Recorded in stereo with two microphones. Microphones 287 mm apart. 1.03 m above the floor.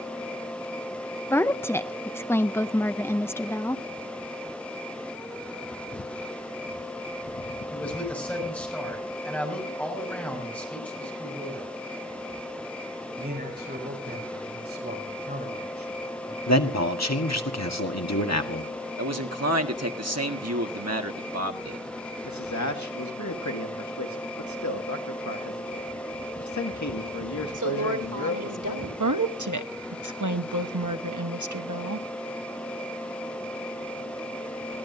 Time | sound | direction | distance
1.3 | a woman speaking | 10° left (ahead or behind) | 0.6 m
7.7 | a man speaking | 5° left (ahead or behind) | 6.5 m
13.2 | a man speaking | 30° right (ahead or behind) | 6 m
16.5 | a man speaking | 60° left (ahead or behind) | 1.7 m
19.0 | a man speaking | 55° right (ahead or behind) | 1.7 m
22.2 | a man speaking | 70° left (ahead or behind) | 2 m
27.5 | a woman speaking | 85° right | 3.5 m
29.0 | a woman speaking | 80° right | 1.1 m